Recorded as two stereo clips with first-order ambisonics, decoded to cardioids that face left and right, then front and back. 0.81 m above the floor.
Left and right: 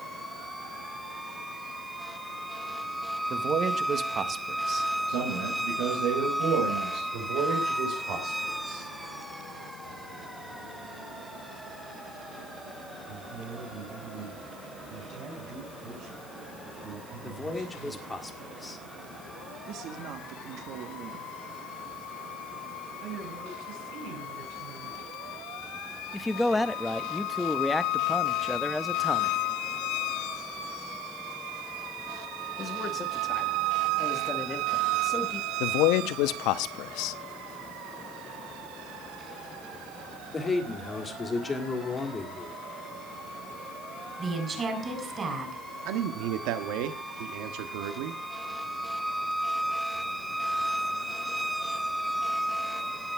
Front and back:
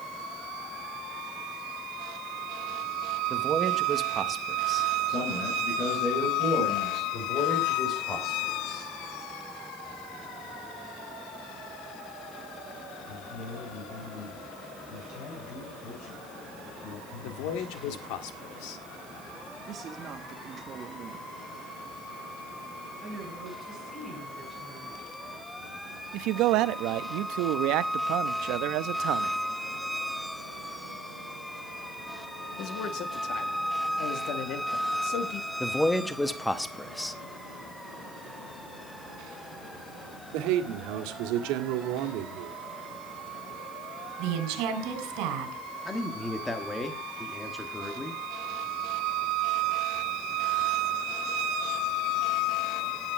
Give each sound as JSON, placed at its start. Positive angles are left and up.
{"t": 3.3, "sound": "a man speaking", "azimuth_deg": -135, "distance_m": 1.1}
{"t": 5.1, "sound": "a man speaking", "azimuth_deg": -65, "distance_m": 5.0}
{"t": 7.1, "sound": "a man speaking", "azimuth_deg": -50, "distance_m": 3.5}
{"t": 13.1, "sound": "a man speaking", "azimuth_deg": -40, "distance_m": 3.5}
{"t": 17.2, "sound": "a man speaking", "azimuth_deg": 10, "distance_m": 1.7}
{"t": 19.7, "sound": "a woman speaking", "azimuth_deg": -125, "distance_m": 1.4}
{"t": 23.0, "sound": "a woman speaking", "azimuth_deg": -85, "distance_m": 7.5}
{"t": 26.1, "sound": "a man speaking", "azimuth_deg": 170, "distance_m": 0.6}
{"t": 32.6, "sound": "a man speaking", "azimuth_deg": 25, "distance_m": 1.8}
{"t": 35.6, "sound": "a man speaking", "azimuth_deg": 85, "distance_m": 0.9}
{"t": 40.3, "sound": "a man speaking", "azimuth_deg": 165, "distance_m": 1.8}
{"t": 44.2, "sound": "a woman speaking", "azimuth_deg": -160, "distance_m": 3.5}
{"t": 45.9, "sound": "a man speaking", "azimuth_deg": -85, "distance_m": 1.3}